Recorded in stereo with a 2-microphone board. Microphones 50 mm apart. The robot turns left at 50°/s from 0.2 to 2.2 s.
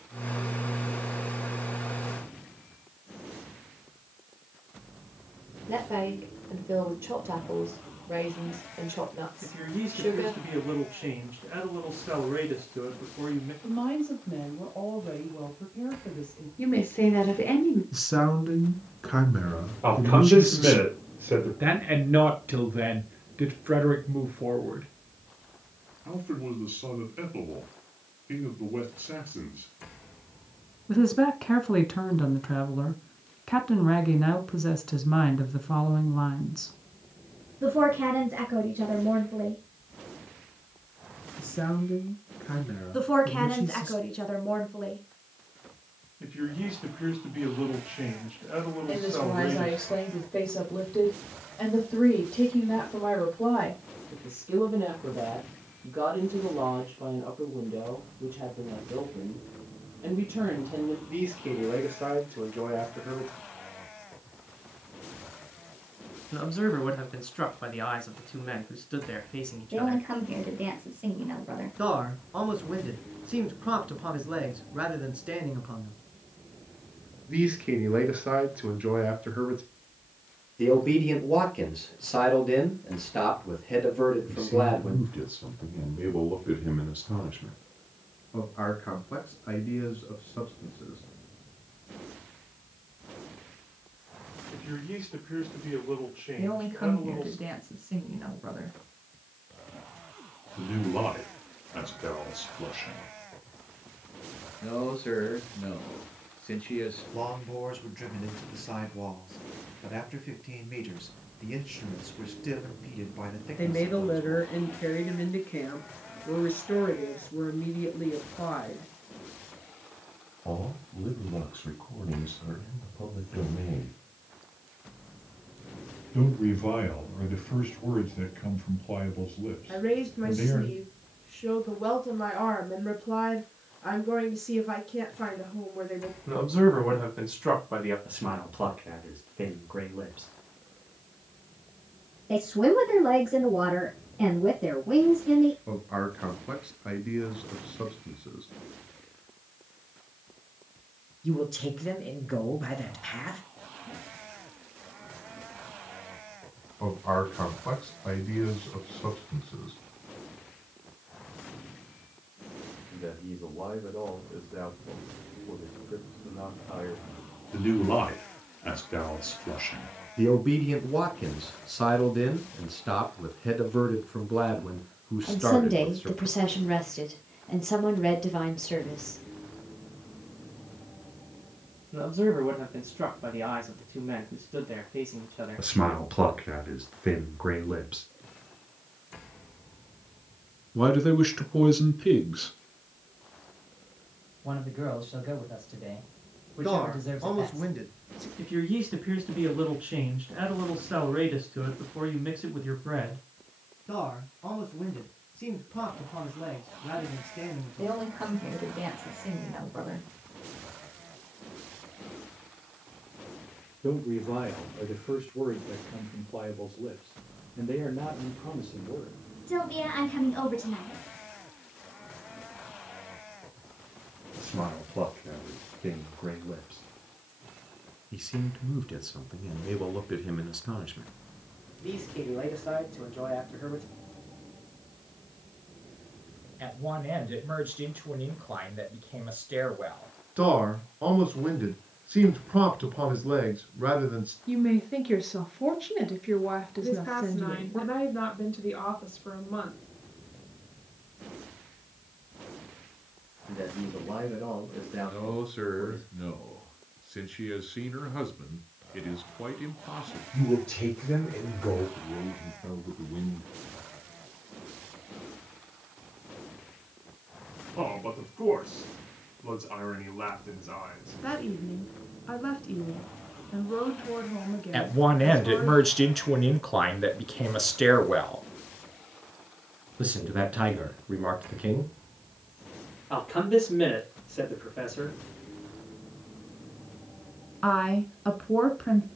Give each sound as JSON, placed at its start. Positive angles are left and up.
{"t": 5.7, "sound": "a woman speaking", "side_deg": -60, "distance_m": 3.0}
{"t": 9.4, "sound": "a man speaking", "side_deg": -55, "distance_m": 2.5}
{"t": 13.6, "sound": "a woman speaking", "side_deg": 25, "distance_m": 3.5}
{"t": 16.6, "sound": "a woman speaking", "side_deg": 45, "distance_m": 2.0}
{"t": 17.9, "sound": "a man speaking", "side_deg": -5, "distance_m": 1.5}
{"t": 19.8, "sound": "a man speaking", "side_deg": -45, "distance_m": 3.0}
{"t": 21.6, "sound": "a man speaking", "side_deg": -45, "distance_m": 1.7}
{"t": 26.1, "sound": "a man speaking", "side_deg": -45, "distance_m": 3.0}
{"t": 30.9, "sound": "a woman speaking", "side_deg": 10, "distance_m": 1.1}
{"t": 37.6, "sound": "a woman speaking", "side_deg": -45, "distance_m": 1.8}
{"t": 41.4, "sound": "a man speaking", "side_deg": 30, "distance_m": 1.3}
{"t": 42.9, "sound": "a woman speaking", "side_deg": 20, "distance_m": 1.4}
{"t": 46.2, "sound": "a man speaking", "side_deg": -15, "distance_m": 4.5}
{"t": 48.9, "sound": "a woman speaking", "side_deg": 20, "distance_m": 3.5}
{"t": 54.1, "sound": "a woman speaking", "side_deg": -40, "distance_m": 3.0}
{"t": 61.1, "sound": "a man speaking", "side_deg": -35, "distance_m": 3.0}
{"t": 66.3, "sound": "a man speaking", "side_deg": 20, "distance_m": 1.3}
{"t": 69.7, "sound": "a woman speaking", "side_deg": -35, "distance_m": 2.5}
{"t": 71.8, "sound": "a man speaking", "side_deg": -25, "distance_m": 1.4}
{"t": 77.3, "sound": "a man speaking", "side_deg": -25, "distance_m": 1.9}
{"t": 80.6, "sound": "a man speaking", "side_deg": 10, "distance_m": 3.0}
{"t": 84.3, "sound": "a man speaking", "side_deg": -35, "distance_m": 1.8}
{"t": 88.3, "sound": "a man speaking", "side_deg": 35, "distance_m": 2.0}
{"t": 94.5, "sound": "a man speaking", "side_deg": -25, "distance_m": 5.0}
{"t": 96.4, "sound": "a woman speaking", "side_deg": -25, "distance_m": 1.3}
{"t": 100.6, "sound": "a man speaking", "side_deg": -10, "distance_m": 3.0}
{"t": 104.6, "sound": "a man speaking", "side_deg": 25, "distance_m": 1.7}
{"t": 107.1, "sound": "a man speaking", "side_deg": -5, "distance_m": 2.5}
{"t": 113.6, "sound": "a woman speaking", "side_deg": 40, "distance_m": 1.5}
{"t": 120.5, "sound": "a man speaking", "side_deg": 30, "distance_m": 3.0}
{"t": 126.1, "sound": "a man speaking", "side_deg": 30, "distance_m": 3.0}
{"t": 129.7, "sound": "a woman speaking", "side_deg": 5, "distance_m": 1.9}
{"t": 136.3, "sound": "a man speaking", "side_deg": -20, "distance_m": 4.0}
{"t": 138.1, "sound": "a man speaking", "side_deg": -30, "distance_m": 3.5}
{"t": 142.3, "sound": "a woman speaking", "side_deg": -10, "distance_m": 4.5}
{"t": 145.7, "sound": "a man speaking", "side_deg": -20, "distance_m": 1.7}
{"t": 151.2, "sound": "a man speaking", "side_deg": 5, "distance_m": 2.0}
{"t": 156.8, "sound": "a man speaking", "side_deg": 15, "distance_m": 5.0}
{"t": 162.9, "sound": "a man speaking", "side_deg": -25, "distance_m": 3.5}
{"t": 167.5, "sound": "a man speaking", "side_deg": 20, "distance_m": 3.0}
{"t": 170.2, "sound": "a man speaking", "side_deg": -5, "distance_m": 1.2}
{"t": 175.3, "sound": "a woman speaking", "side_deg": 10, "distance_m": 2.5}
{"t": 181.9, "sound": "a man speaking", "side_deg": -55, "distance_m": 2.5}
{"t": 185.6, "sound": "a man speaking", "side_deg": -25, "distance_m": 1.8}
{"t": 190.8, "sound": "a man speaking", "side_deg": 0, "distance_m": 1.1}
{"t": 194.4, "sound": "a man speaking", "side_deg": -15, "distance_m": 5.0}
{"t": 196.6, "sound": "a man speaking", "side_deg": -5, "distance_m": 1.5}
{"t": 198.4, "sound": "a man speaking", "side_deg": -25, "distance_m": 1.7}
{"t": 203.9, "sound": "a man speaking", "side_deg": 30, "distance_m": 3.0}
{"t": 207.8, "sound": "a woman speaking", "side_deg": -20, "distance_m": 3.5}
{"t": 213.8, "sound": "a man speaking", "side_deg": -25, "distance_m": 4.5}
{"t": 219.5, "sound": "a woman speaking", "side_deg": 20, "distance_m": 1.9}
{"t": 224.4, "sound": "a man speaking", "side_deg": -20, "distance_m": 3.0}
{"t": 228.1, "sound": "a man speaking", "side_deg": -15, "distance_m": 1.3}
{"t": 231.8, "sound": "a man speaking", "side_deg": 10, "distance_m": 3.5}
{"t": 236.6, "sound": "a man speaking", "side_deg": -40, "distance_m": 2.0}
{"t": 240.4, "sound": "a man speaking", "side_deg": -35, "distance_m": 1.5}
{"t": 244.5, "sound": "a woman speaking", "side_deg": 0, "distance_m": 1.6}
{"t": 246.8, "sound": "a woman speaking", "side_deg": 35, "distance_m": 1.9}
{"t": 253.5, "sound": "a man speaking", "side_deg": -35, "distance_m": 3.0}
{"t": 255.1, "sound": "a man speaking", "side_deg": -5, "distance_m": 1.4}
{"t": 260.3, "sound": "a man speaking", "side_deg": 15, "distance_m": 3.5}
{"t": 261.9, "sound": "a man speaking", "side_deg": -30, "distance_m": 1.9}
{"t": 267.8, "sound": "a man speaking", "side_deg": -15, "distance_m": 4.0}
{"t": 271.2, "sound": "a woman speaking", "side_deg": 25, "distance_m": 1.2}
{"t": 274.7, "sound": "a man speaking", "side_deg": 5, "distance_m": 1.2}
{"t": 280.0, "sound": "a man speaking", "side_deg": -30, "distance_m": 1.6}
{"t": 283.1, "sound": "a man speaking", "side_deg": 5, "distance_m": 4.5}
{"t": 287.6, "sound": "a woman speaking", "side_deg": 15, "distance_m": 1.1}